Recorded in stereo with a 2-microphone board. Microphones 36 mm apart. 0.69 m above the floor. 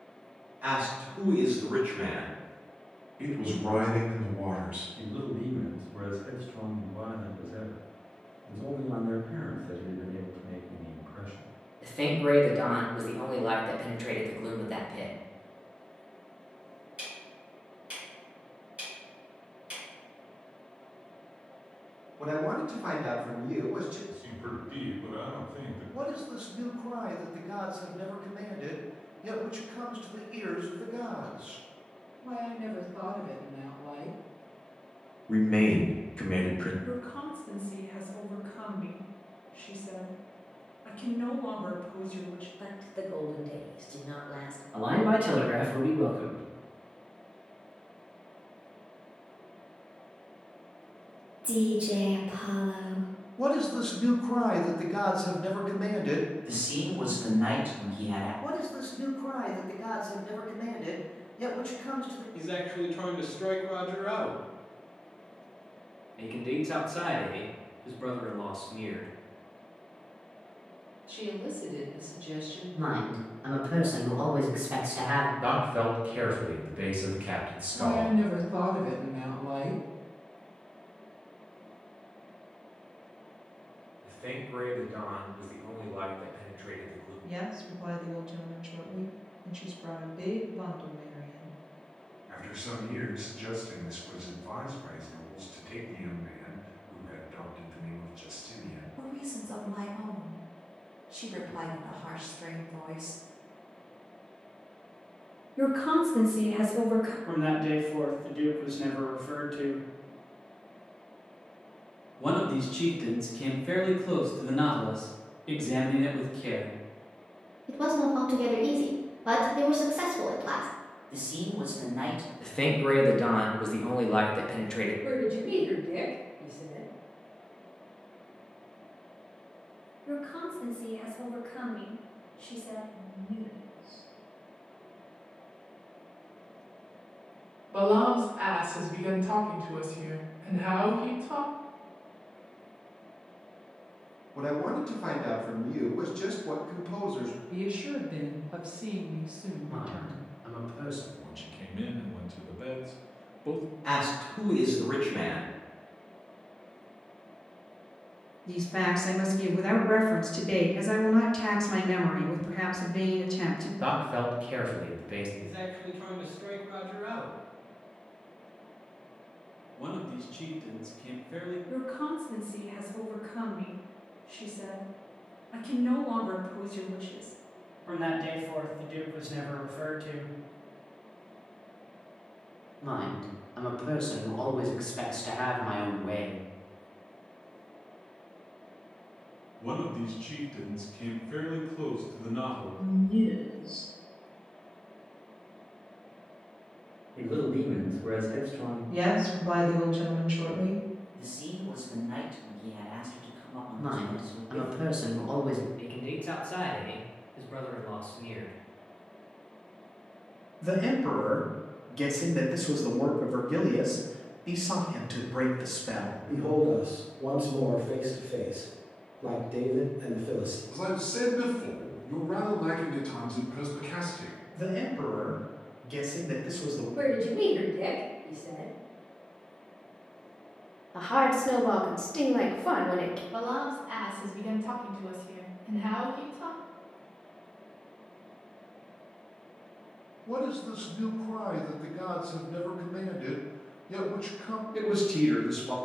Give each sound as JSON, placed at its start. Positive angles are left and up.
{"t": 0.6, "sound": "a man speaking", "side_deg": -60, "distance_m": 1.6}
{"t": 3.2, "sound": "a man speaking", "side_deg": -35, "distance_m": 1.8}
{"t": 5.0, "sound": "a man speaking", "side_deg": -65, "distance_m": 1.9}
{"t": 11.8, "sound": "a man speaking", "side_deg": 5, "distance_m": 0.9}
{"t": 17.0, "sound": "ticking", "side_deg": -35, "distance_m": 1.3}
{"t": 22.2, "sound": "a man speaking", "side_deg": -35, "distance_m": 1.4}
{"t": 24.1, "sound": "a man speaking", "side_deg": -50, "distance_m": 1.6}
{"t": 25.9, "sound": "a man speaking", "side_deg": -30, "distance_m": 0.7}
{"t": 32.2, "sound": "a woman speaking", "side_deg": -55, "distance_m": 1.7}
{"t": 35.3, "sound": "a man speaking", "side_deg": 30, "distance_m": 0.5}
{"t": 36.8, "sound": "a woman speaking", "side_deg": 45, "distance_m": 0.7}
{"t": 42.6, "sound": "a woman speaking", "side_deg": 30, "distance_m": 0.8}
{"t": 44.7, "sound": "a man speaking", "side_deg": -50, "distance_m": 1.7}
{"t": 51.4, "sound": "a woman speaking", "side_deg": -35, "distance_m": 0.7}
{"t": 53.4, "sound": "a man speaking", "side_deg": 20, "distance_m": 0.6}
{"t": 56.5, "sound": "a man speaking", "side_deg": -55, "distance_m": 1.8}
{"t": 58.4, "sound": "a man speaking", "side_deg": 30, "distance_m": 0.8}
{"t": 62.3, "sound": "a man speaking", "side_deg": 20, "distance_m": 0.8}
{"t": 66.2, "sound": "a man speaking", "side_deg": 10, "distance_m": 0.9}
{"t": 71.1, "sound": "a woman speaking", "side_deg": -55, "distance_m": 2.0}
{"t": 72.8, "sound": "a woman speaking", "side_deg": -70, "distance_m": 1.4}
{"t": 75.4, "sound": "a man speaking", "side_deg": -40, "distance_m": 0.8}
{"t": 77.8, "sound": "a woman speaking", "side_deg": -55, "distance_m": 0.9}
{"t": 84.0, "sound": "a man speaking", "side_deg": -70, "distance_m": 1.8}
{"t": 87.2, "sound": "a woman speaking", "side_deg": -15, "distance_m": 0.5}
{"t": 92.3, "sound": "a man speaking", "side_deg": -10, "distance_m": 1.0}
{"t": 99.0, "sound": "a woman speaking", "side_deg": -20, "distance_m": 0.7}
{"t": 105.6, "sound": "a woman speaking", "side_deg": 5, "distance_m": 0.7}
{"t": 107.3, "sound": "a man speaking", "side_deg": 10, "distance_m": 1.1}
{"t": 112.2, "sound": "a man speaking", "side_deg": 20, "distance_m": 1.0}
{"t": 117.7, "sound": "a woman speaking", "side_deg": -30, "distance_m": 0.6}
{"t": 121.1, "sound": "a man speaking", "side_deg": -55, "distance_m": 1.8}
{"t": 122.4, "sound": "a man speaking", "side_deg": 20, "distance_m": 0.5}
{"t": 125.0, "sound": "a woman speaking", "side_deg": -40, "distance_m": 1.4}
{"t": 130.1, "sound": "a woman speaking", "side_deg": 30, "distance_m": 0.9}
{"t": 132.9, "sound": "a woman speaking", "side_deg": 30, "distance_m": 0.6}
{"t": 137.7, "sound": "a woman speaking", "side_deg": -50, "distance_m": 1.6}
{"t": 144.3, "sound": "a man speaking", "side_deg": 25, "distance_m": 0.8}
{"t": 147.5, "sound": "a woman speaking", "side_deg": -30, "distance_m": 0.5}
{"t": 149.6, "sound": "a woman speaking", "side_deg": -15, "distance_m": 1.2}
{"t": 151.1, "sound": "a man speaking", "side_deg": 0, "distance_m": 0.6}
{"t": 153.8, "sound": "a man speaking", "side_deg": 25, "distance_m": 0.6}
{"t": 158.5, "sound": "a woman speaking", "side_deg": 15, "distance_m": 0.7}
{"t": 163.8, "sound": "a man speaking", "side_deg": -30, "distance_m": 0.6}
{"t": 165.4, "sound": "a man speaking", "side_deg": -55, "distance_m": 2.0}
{"t": 169.8, "sound": "a man speaking", "side_deg": 25, "distance_m": 0.7}
{"t": 171.7, "sound": "a woman speaking", "side_deg": 15, "distance_m": 0.9}
{"t": 177.9, "sound": "a man speaking", "side_deg": -15, "distance_m": 1.2}
{"t": 182.8, "sound": "a woman speaking", "side_deg": 20, "distance_m": 0.8}
{"t": 189.6, "sound": "a man speaking", "side_deg": 20, "distance_m": 1.6}
{"t": 192.8, "sound": "a woman speaking", "side_deg": 20, "distance_m": 0.5}
{"t": 197.2, "sound": "a man speaking", "side_deg": -70, "distance_m": 1.7}
{"t": 198.9, "sound": "a woman speaking", "side_deg": -35, "distance_m": 1.5}
{"t": 201.2, "sound": "a man speaking", "side_deg": -40, "distance_m": 1.5}
{"t": 203.8, "sound": "a woman speaking", "side_deg": -20, "distance_m": 0.6}
{"t": 205.8, "sound": "a man speaking", "side_deg": 45, "distance_m": 0.7}
{"t": 210.6, "sound": "a man speaking", "side_deg": 10, "distance_m": 0.9}
{"t": 216.3, "sound": "a man speaking", "side_deg": -65, "distance_m": 1.8}
{"t": 220.7, "sound": "a man speaking", "side_deg": 35, "distance_m": 1.0}
{"t": 224.5, "sound": "a man speaking", "side_deg": -5, "distance_m": 1.1}
{"t": 226.9, "sound": "a woman speaking", "side_deg": -30, "distance_m": 1.1}
{"t": 230.9, "sound": "a woman speaking", "side_deg": 25, "distance_m": 0.8}
{"t": 233.3, "sound": "a woman speaking", "side_deg": -40, "distance_m": 1.4}
{"t": 240.3, "sound": "a man speaking", "side_deg": 30, "distance_m": 0.6}
{"t": 244.7, "sound": "a man speaking", "side_deg": 10, "distance_m": 0.9}